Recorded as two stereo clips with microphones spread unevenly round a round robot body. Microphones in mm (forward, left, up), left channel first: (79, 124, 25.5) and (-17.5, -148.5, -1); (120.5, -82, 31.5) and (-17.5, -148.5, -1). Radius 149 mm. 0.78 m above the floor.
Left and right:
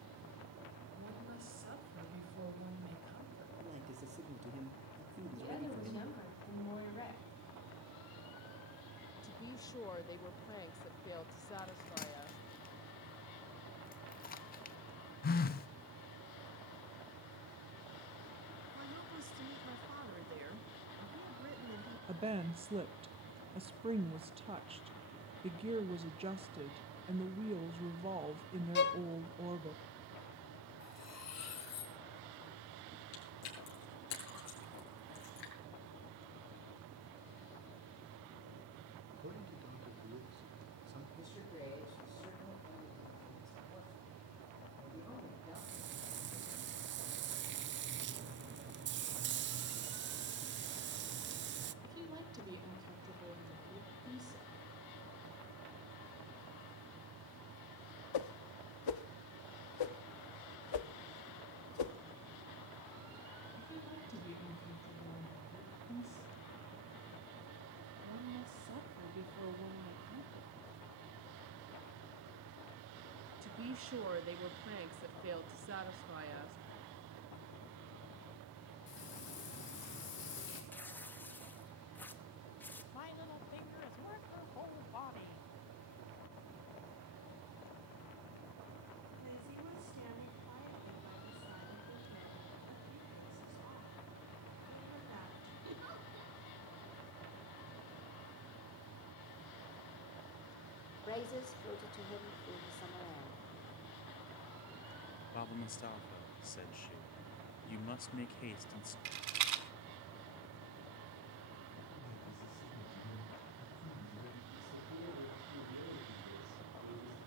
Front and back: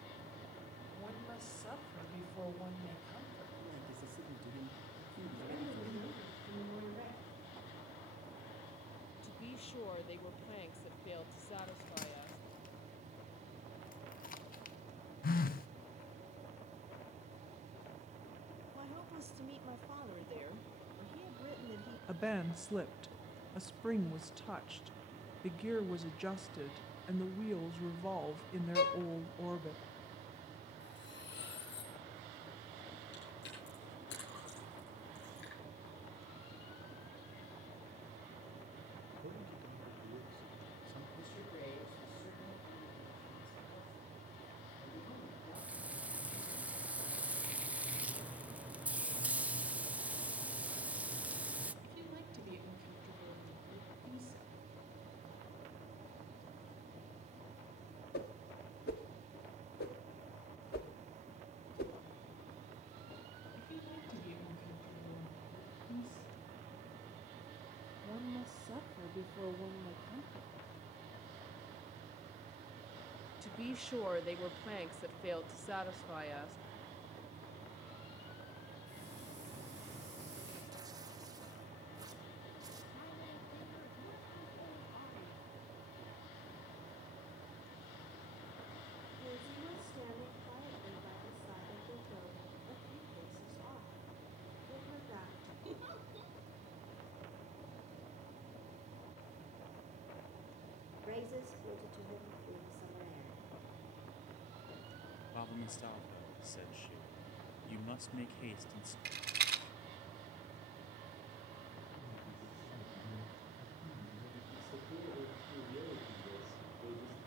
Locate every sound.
0.9 s a woman speaking: 60° right, 4 m
3.6 s a man speaking: 175° right, 1.7 m
5.4 s a woman speaking: 145° left, 6 m
9.2 s a woman speaking: 5° right, 0.6 m
11.6 s a bell: 15° left, 1.3 m
15.2 s a phone buzzing: 15° left, 0.8 m
18.7 s a woman speaking: 140° right, 1.3 m
22.1 s a woman speaking: 100° right, 0.8 m
28.8 s a violin: 15° left, 0.9 m
30.8 s cutlery clinking: 35° left, 3 m
33.1 s chewing: 65° left, 8.5 m
39.1 s a man speaking: 165° right, 2.5 m
41.1 s a man speaking: 30° right, 8 m
45.5 s frying: 90° right, 0.7 m
51.8 s a woman speaking: 175° left, 2.5 m
58.1 s a whoosh: 75° left, 1.1 m
63.6 s a woman speaking: 10° right, 7 m
68.0 s a woman speaking: 90° right, 1.4 m
73.4 s a woman speaking: 75° right, 1.0 m
78.9 s frying: 130° left, 7 m
80.7 s tearing paper: 155° left, 0.9 m
82.9 s a woman speaking: 75° left, 1.1 m
89.2 s a woman speaking: 90° right, 3.5 m
95.7 s a giggle: 115° right, 2.5 m
101.1 s a woman speaking: 150° left, 1.8 m
105.3 s a man speaking: 20° left, 0.7 m
109.0 s a rattle: 145° right, 1.6 m
111.9 s a man speaking: 110° left, 4.5 m
114.5 s a man speaking: 100° right, 9 m